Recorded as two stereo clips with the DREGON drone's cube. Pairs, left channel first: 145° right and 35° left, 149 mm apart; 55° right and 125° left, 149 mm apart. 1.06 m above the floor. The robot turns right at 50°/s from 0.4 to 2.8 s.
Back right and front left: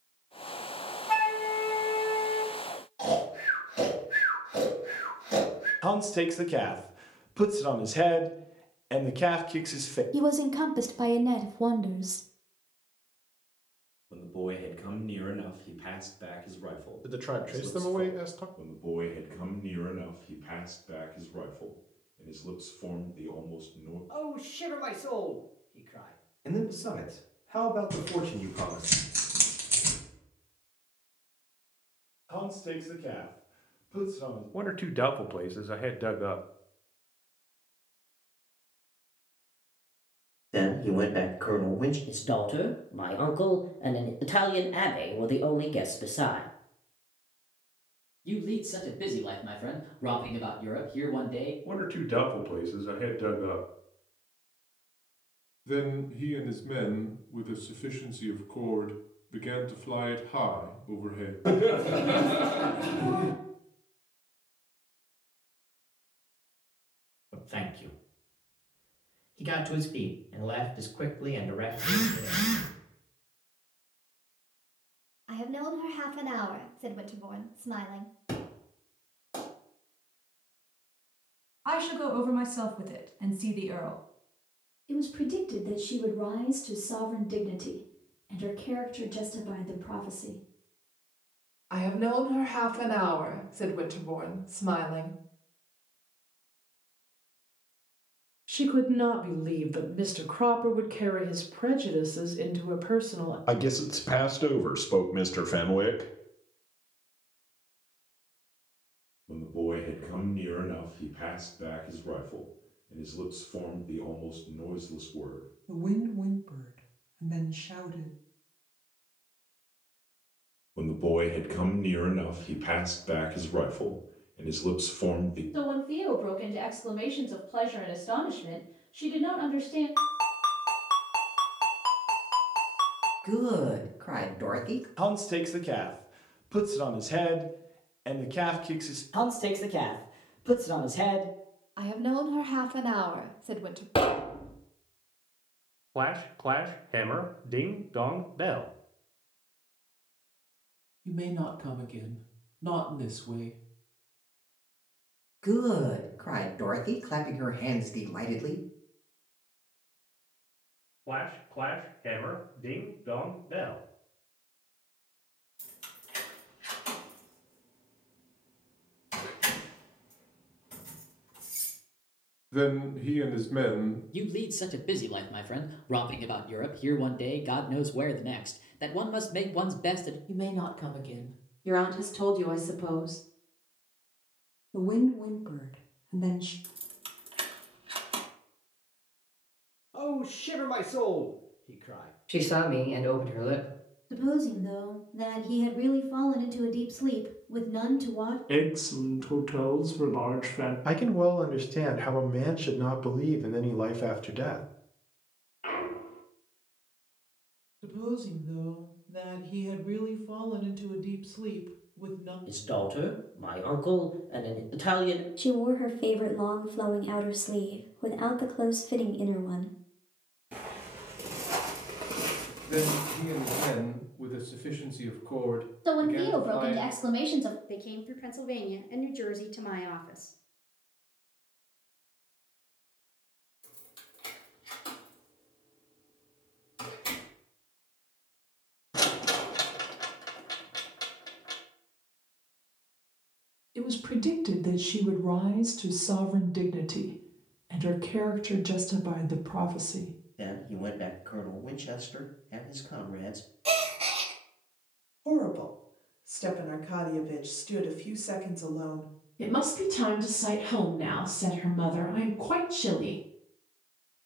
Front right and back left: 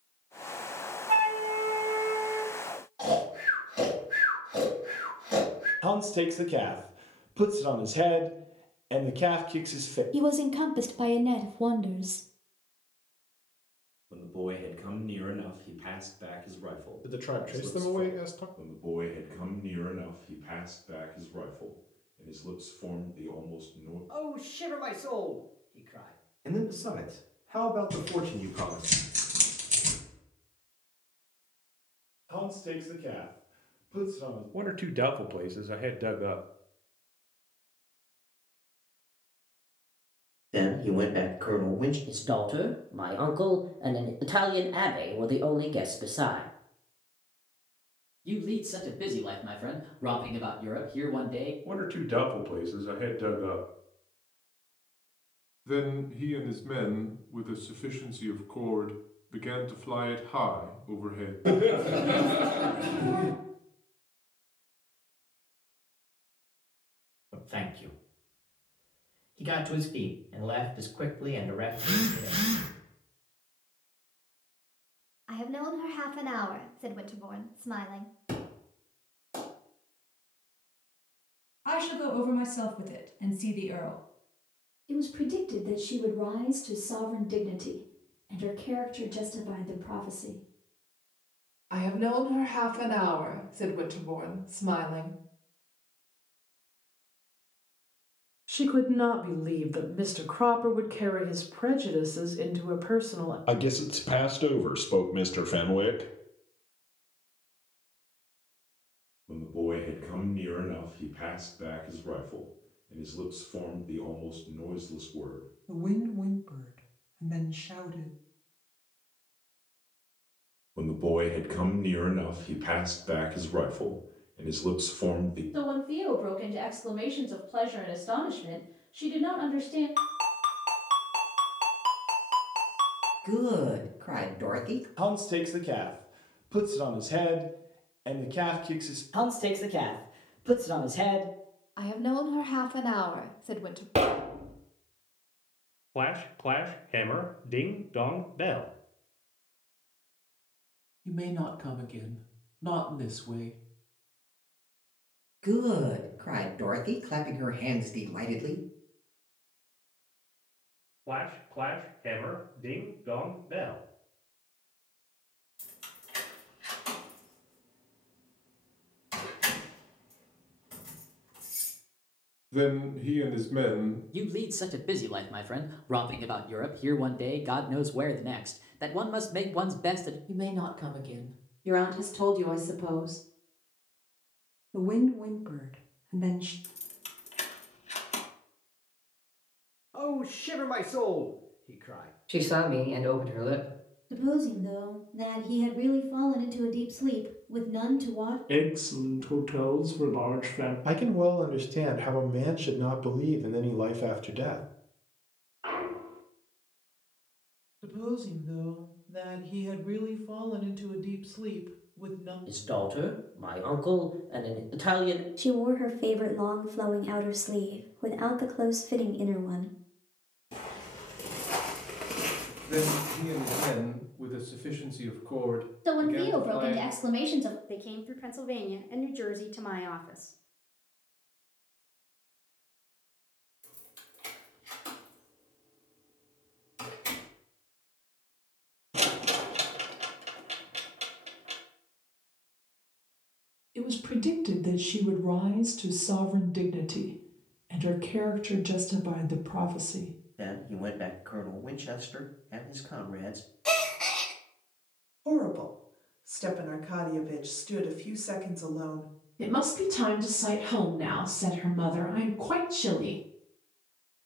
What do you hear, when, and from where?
1.1 s a flute: 125° left, 0.7 m; by 2.5 s 165° right, 0.7 m
3.0 s snoring: 175° right, 2 m
5.8 s a man speaking: 125° left, 0.8 m
10.1 s a woman speaking: 90° left, 0.6 m
14.1 s a man speaking: 165° left, 2 m
17.0 s a man speaking: 50° right, 0.6 m
18.6 s a man speaking: straight behind, 2.5 m
24.1 s a man speaking: straight behind, 2.0 m
26.4 s a man speaking: 165° left, 2.0 m
27.9 s tearing paper: 110° left, 1.5 m
32.3 s a man speaking: 145° left, 1.9 m
34.5 s a man speaking: 135° left, 0.5 m
40.5 s a man speaking: 145° left, 1.5 m
42.1 s a man speaking: 175° right, 0.5 m
48.2 s a man speaking: 165° right, 2.5 m
51.6 s a man speaking: 175° left, 2.5 m
55.7 s a man speaking: 155° right, 1.3 m
61.5 s laughter: 145° left, 1.5 m
67.3 s a man speaking: 170° left, 1.8 m
71.7 s a phone buzzing: 130° left, 0.8 m
75.3 s a woman speaking: 45° left, 0.7 m
78.3 s an explosion: 150° left, 2 m
81.7 s a woman speaking: 25° right, 1.3 m
84.9 s a woman speaking: 175° right, 2 m
91.7 s a woman speaking: 145° left, 1.7 m
98.5 s a woman speaking: 50° left, 0.9 m
103.5 s a man speaking: 85° right, 0.7 m
109.3 s a man speaking: 160° right, 1.7 m
115.7 s a woman speaking: 45° left, 1.6 m
120.8 s a man speaking: straight behind, 1.5 m
125.5 s a woman speaking: straight behind, 2.5 m
130.0 s a ringtone: 150° left, 1.1 m
133.2 s a man speaking: 115° left, 1.0 m
135.0 s a man speaking: 120° left, 0.8 m
139.1 s a man speaking: 165° left, 1.9 m
141.8 s a woman speaking: 10° right, 0.6 m
143.9 s knocking: 165° left, 0.5 m
145.9 s a man speaking: 25° right, 0.6 m
151.1 s a woman speaking: 25° left, 1.4 m
155.4 s a man speaking: 145° left, 0.9 m
161.1 s a man speaking: 170° right, 2.5 m
165.6 s keys jangling: 175° left, 2.5 m
172.5 s a man speaking: 115° left, 1.0 m
174.1 s a man speaking: 165° right, 0.6 m
180.3 s a woman speaking: 175° left, 1.0 m
181.7 s a woman speaking: 155° left, 2 m
184.7 s a woman speaking: 165° right, 0.6 m
186.6 s keys jangling: 15° right, 0.5 m
189.9 s a man speaking: 125° right, 0.6 m
192.3 s a man speaking: straight behind, 1.4 m
194.1 s a woman speaking: 150° left, 2.5 m
198.5 s a woman speaking: 125° left, 1.7 m
200.8 s a man speaking: 135° left, 0.8 m
205.6 s a clunk: 175° right, 0.7 m
207.8 s a woman speaking: 45° left, 1.5 m
212.5 s a man speaking: straight behind, 1.6 m
215.4 s a woman speaking: straight behind, 0.7 m
220.5 s footsteps: 40° right, 1.2 m; by 223.7 s 75° left, 1.5 m
222.7 s a man speaking: 165° right, 2 m
225.8 s a woman speaking: 95° left, 1.3 m
227.7 s a woman speaking: 130° right, 0.5 m
233.6 s keys jangling: 160° left, 2.0 m
238.9 s a rattle: 155° left, 0.6 m
243.8 s a woman speaking: 95° left, 1.2 m
250.4 s a man speaking: 160° right, 1.2 m
253.7 s a gasp: 30° left, 0.6 m
255.2 s a woman speaking: 175° left, 2.5 m
259.4 s a woman speaking: 170° right, 2.5 m